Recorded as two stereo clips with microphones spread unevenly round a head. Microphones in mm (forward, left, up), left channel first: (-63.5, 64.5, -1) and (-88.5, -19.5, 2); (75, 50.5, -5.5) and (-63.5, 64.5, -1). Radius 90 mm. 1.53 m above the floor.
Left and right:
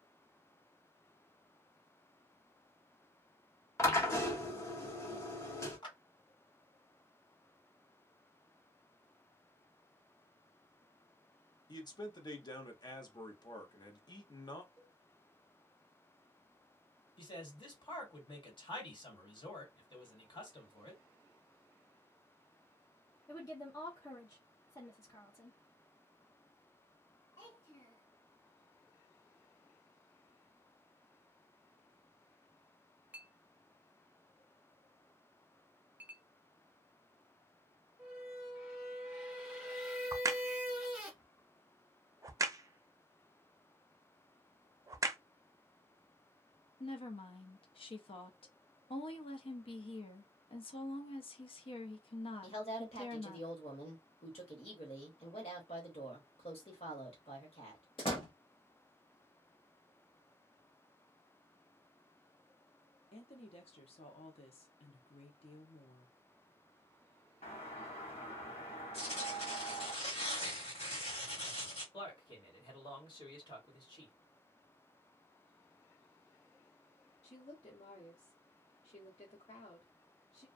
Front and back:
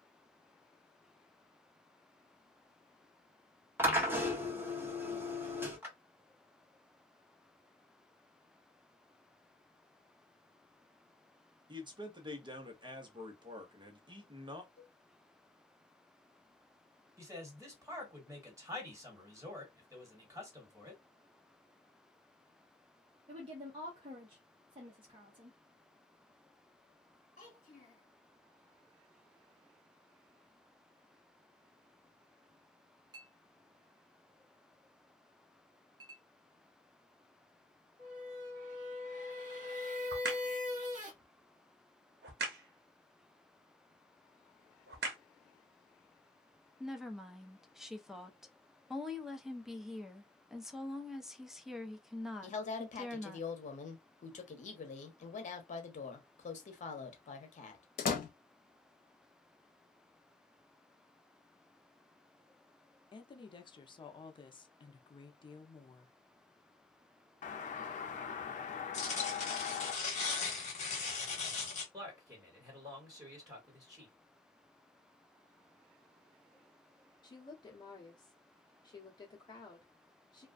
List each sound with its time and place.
3.8 s a drill: 110° left, 1.2 m
5.8 s a clap: 100° left, 1.8 m
11.7 s a man speaking: 115° left, 0.9 m
14.8 s a cowbell: 65° left, 1.6 m
17.2 s a man speaking: 105° left, 1.7 m
23.3 s a woman speaking: 120° left, 0.8 m
27.4 s a child speaking: 30° left, 1.5 m
33.1 s a clink: 165° right, 0.5 m
38.0 s a squeak: straight behind, 1.2 m
40.1 s a crack: 165° right, 0.5 m
46.8 s a woman speaking: 90° left, 0.6 m
52.4 s a woman speaking: 30° left, 0.9 m
58.0 s a door slam: 20° left, 0.8 m
63.1 s a woman speaking: 50° left, 0.6 m
67.4 s a doorbell: 35° left, 0.6 m
68.9 s tearing paper: 30° left, 1.1 m
71.9 s a man speaking: 110° left, 1.6 m
77.2 s a woman speaking: 55° left, 0.9 m